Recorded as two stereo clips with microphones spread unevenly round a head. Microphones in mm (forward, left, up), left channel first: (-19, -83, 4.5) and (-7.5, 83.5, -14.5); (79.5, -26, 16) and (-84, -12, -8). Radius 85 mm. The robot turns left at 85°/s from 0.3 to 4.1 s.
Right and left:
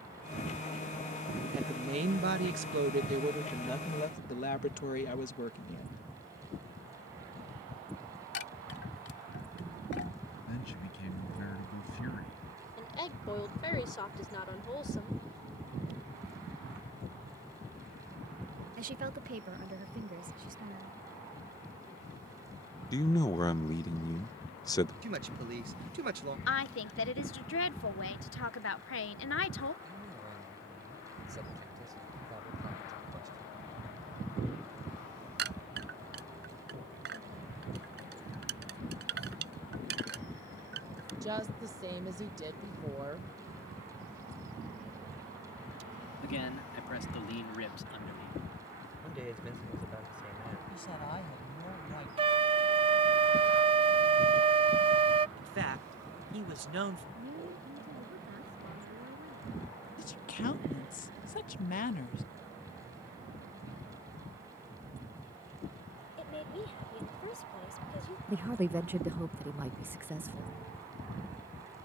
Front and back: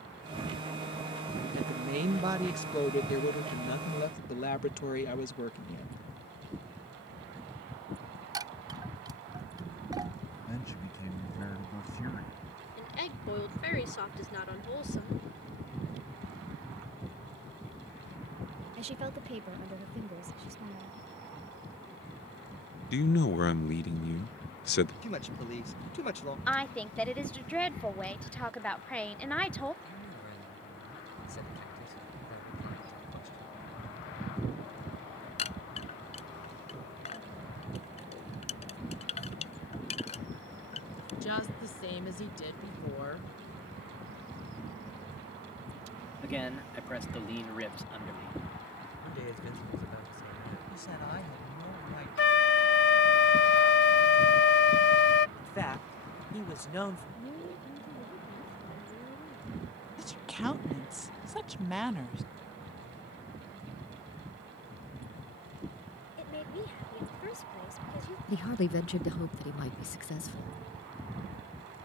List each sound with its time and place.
1.5 s a woman speaking: 170° left; by 6.0 s 45° right
8.3 s a chime: 115° right
10.5 s a man speaking: 75° right
12.8 s a woman speaking: 25° right
18.8 s a woman speaking: 125° left
22.9 s a man speaking: 25° right
25.0 s a woman speaking: 50° left
26.5 s a woman speaking: 90° right
29.8 s a man speaking: 15° left
35.4 s a chime: 50° left
41.2 s a woman speaking: 15° left
46.2 s a man speaking: 85° right
49.0 s a man speaking: straight ahead
50.7 s a man speaking: 35° right
52.2 s a flute: 25° left
55.4 s a man speaking: 75° left
57.1 s a woman speaking: 55° left
60.0 s a woman speaking: 110° right
66.2 s a woman speaking: 35° right
68.3 s a woman speaking: 5° left